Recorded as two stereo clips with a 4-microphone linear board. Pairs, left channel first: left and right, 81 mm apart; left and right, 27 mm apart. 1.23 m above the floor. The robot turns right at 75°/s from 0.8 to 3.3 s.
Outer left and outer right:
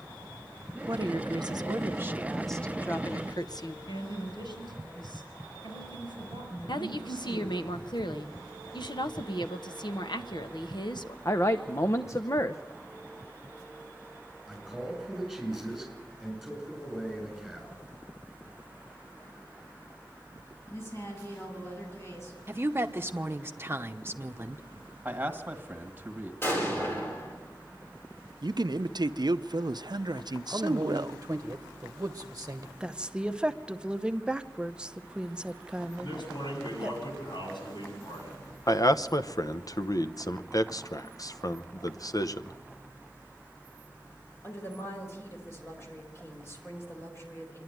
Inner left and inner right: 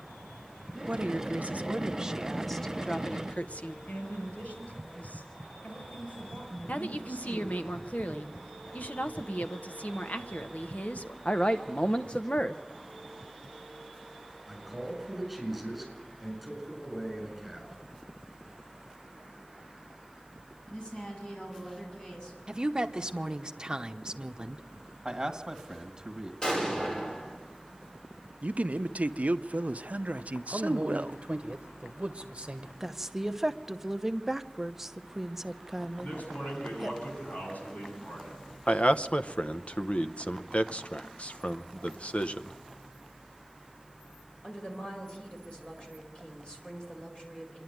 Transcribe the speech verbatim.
"What are your Grace's orders?" she asked, dropping a curtsy. Now that you can see your mate more clearly, you should also be able to see more accurately his... I write moments of mirth. I called for the cheeses and took them away in a cab. Miss Handfield, the letter face. Have you read this morning's Times, Newland? I asked my friend to read. You can imitate the old fellow's handwriting so well. On the morning of the twentieth, the woods will sing. That's the effect of living backwards, the Queen said kindly. This morning we walked into the house of Lady Margaret. I asked my friend to read some extracts from the decision. Under the mild heat of this luxuriant king springs the luxury of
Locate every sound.
0.9 s a woman speaking: 120° right, 0.9 m; by 3.8 s 65° left, 0.9 m
3.9 s a woman speaking: 75° left (ahead or behind), 6 m
6.7 s a woman speaking: 75° left (ahead or behind), 1.1 m
11.2 s a man speaking: 40° left (ahead or behind), 0.6 m
14.5 s a man speaking: centre (ahead or behind), 8.5 m
20.7 s a woman speaking: 35° left (ahead or behind), 8 m
22.5 s a woman speaking: 30° right (ahead or behind), 0.9 m
25.1 s a man speaking: 30° right (ahead or behind), 1.6 m
26.4 s an explosion: 30° left (ahead or behind), 4.5 m
28.4 s a man speaking: 65° right (ahead or behind), 0.5 m
30.5 s a man speaking: 35° right (ahead or behind), 1.0 m
32.8 s a woman speaking: 10° right (ahead or behind), 0.7 m
36.0 s a man speaking: 90° left, 8 m
38.7 s a man speaking: 50° left (ahead or behind), 0.8 m
44.4 s a woman speaking: 35° left (ahead or behind), 4.5 m